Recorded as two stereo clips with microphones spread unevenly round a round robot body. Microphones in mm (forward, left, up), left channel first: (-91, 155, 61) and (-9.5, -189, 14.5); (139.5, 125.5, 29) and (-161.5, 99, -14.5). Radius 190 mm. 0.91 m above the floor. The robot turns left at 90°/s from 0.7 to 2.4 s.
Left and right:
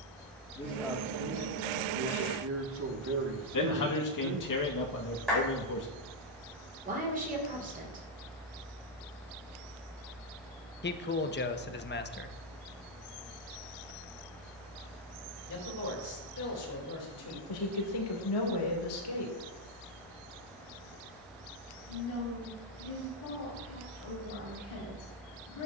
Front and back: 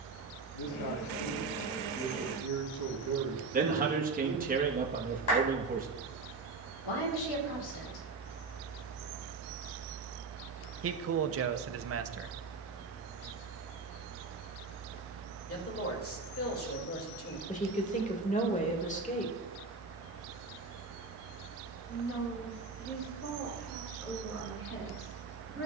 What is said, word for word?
Then the hunters came tearing up on their foaming horses. Keep cool, Joe, said his master. But he could think of no way of escape. No, his thought passed over our heads.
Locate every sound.
0.6 s a man speaking: 25° left, 2 m; by 4.5 s 125° right, 2 m
3.5 s a man speaking: 135° left, 1.6 m
5.3 s a clap: 10° left, 6.5 m
6.8 s a woman speaking: 10° right, 2.5 m
10.8 s a man speaking: 165° left, 1.1 m
15.5 s a man speaking: 50° left, 3.5 m
17.5 s a woman speaking: 70° left, 2.5 m
21.9 s a woman speaking: 55° left, 5 m